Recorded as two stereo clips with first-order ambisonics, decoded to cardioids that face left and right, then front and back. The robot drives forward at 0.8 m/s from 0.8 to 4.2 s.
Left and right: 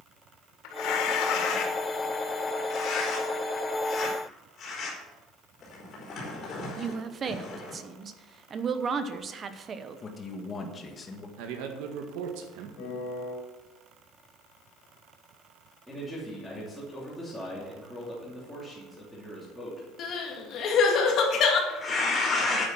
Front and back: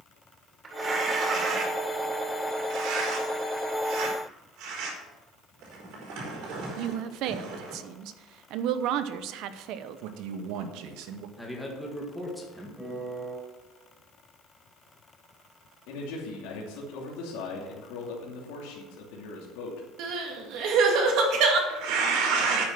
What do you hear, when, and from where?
0.6 s tearing paper: 110° left, 2 m; by 7.8 s 150° left, 4 m
6.8 s a woman speaking: 155° right, 0.9 m
10.0 s a man speaking: 160° left, 1.6 m
11.4 s a man speaking: 90° right, 1.7 m
12.8 s a piano: 95° left, 5 m
15.9 s a man speaking: straight ahead, 3 m
20.0 s crying: 145° left, 2 m
21.7 s tearing paper: 160° left, 3 m